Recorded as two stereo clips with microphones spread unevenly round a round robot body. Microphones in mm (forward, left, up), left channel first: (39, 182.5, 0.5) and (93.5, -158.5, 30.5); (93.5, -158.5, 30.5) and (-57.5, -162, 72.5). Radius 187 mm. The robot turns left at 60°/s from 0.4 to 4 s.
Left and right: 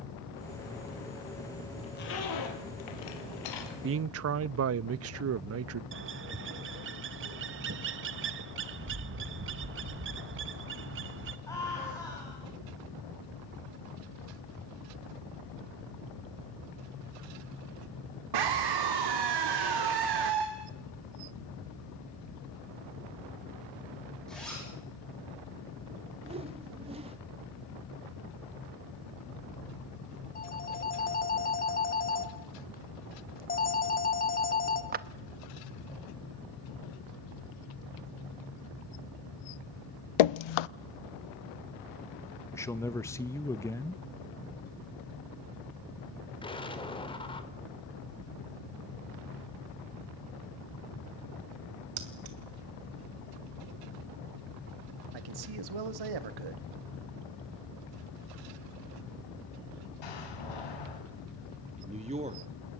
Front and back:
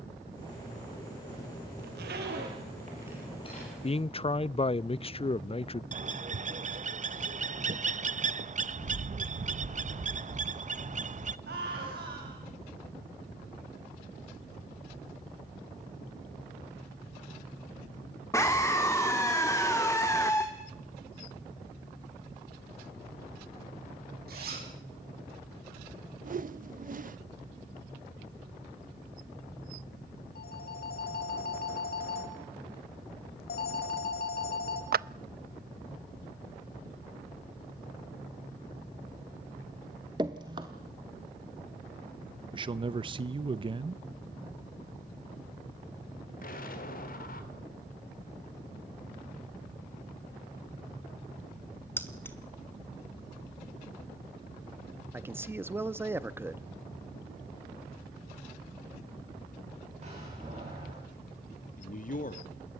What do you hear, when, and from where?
1.8 s a zipper: straight behind, 4 m; by 3.7 s 60° left, 4 m
3.8 s a man speaking: 25° right, 0.5 m; by 5.8 s 35° right, 0.5 m
5.9 s a bird: 135° right, 0.9 m
11.5 s a scream: straight behind, 5.5 m
18.3 s a scream: 65° right, 2.5 m
24.3 s a zipper: 170° right, 10 m
26.2 s a whoosh: 155° right, 1.0 m
30.4 s a phone ringing: 35° left, 2.5 m
34.9 s a clap: 150° right, 0.6 m
40.2 s dripping: 105° left, 0.6 m
42.5 s a man speaking: 145° left, 0.6 m
46.4 s an explosion: 25° left, 3 m
52.0 s keys jangling: 75° right, 3 m
55.1 s a man speaking: 95° right, 1.5 m
60.0 s a door slam: 110° left, 6 m
61.8 s a man speaking: 10° right, 1.6 m